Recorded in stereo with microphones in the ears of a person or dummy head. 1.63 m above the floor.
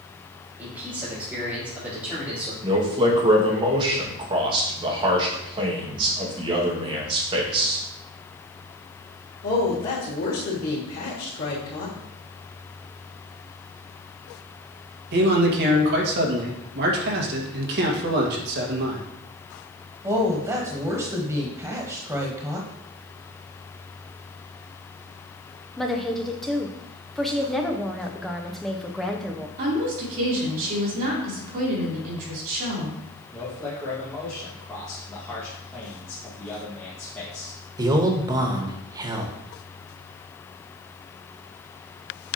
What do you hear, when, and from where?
0.6 s a man speaking: 10° right (ahead or behind), 3 m; by 2.5 s 5° right (ahead or behind), 4 m
2.6 s a man speaking: 25° right (ahead or behind), 1.7 m
9.4 s a woman speaking: 50° left (ahead or behind), 1.7 m
15.1 s a man speaking: 60° right (ahead or behind), 1.6 m
20.0 s a woman speaking: 15° right (ahead or behind), 1.0 m
25.8 s a woman speaking: 5° left (ahead or behind), 0.7 m
29.6 s a woman speaking: 45° right (ahead or behind), 3 m
33.3 s a man speaking: 10° left (ahead or behind), 1.6 m
37.8 s a man speaking: 20° right (ahead or behind), 0.9 m